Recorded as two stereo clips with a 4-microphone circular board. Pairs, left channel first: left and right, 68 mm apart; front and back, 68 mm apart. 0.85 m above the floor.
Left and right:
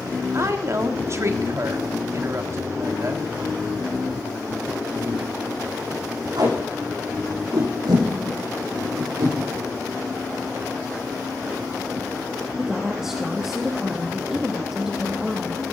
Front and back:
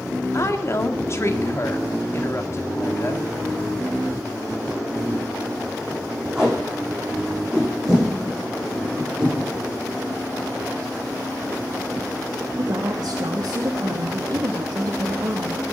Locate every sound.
0.3 s a woman speaking: 45° right, 1.4 m
6.3 s tape being pulled: 95° right, 8 m
12.6 s a woman speaking: 170° right, 1.1 m